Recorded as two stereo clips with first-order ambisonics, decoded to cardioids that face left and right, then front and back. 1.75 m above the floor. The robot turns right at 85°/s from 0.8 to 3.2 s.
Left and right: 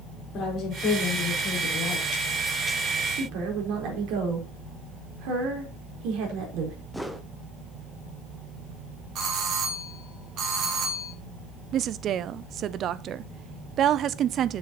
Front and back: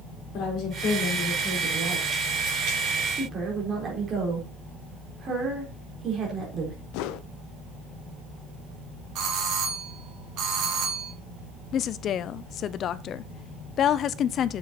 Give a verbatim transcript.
But I was in prison and returned to life. Keeper would not let me go. Her, he had let loose. Missus Dale, said the doctor, Belle has consented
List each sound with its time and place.
0.3 s a woman speaking: 40° left, 4.5 m; by 6.8 s 120° right, 4.5 m
6.9 s a whoosh: straight ahead, 0.8 m
9.2 s a doorbell: 140° right, 3 m
11.7 s a woman speaking: 45° right, 0.5 m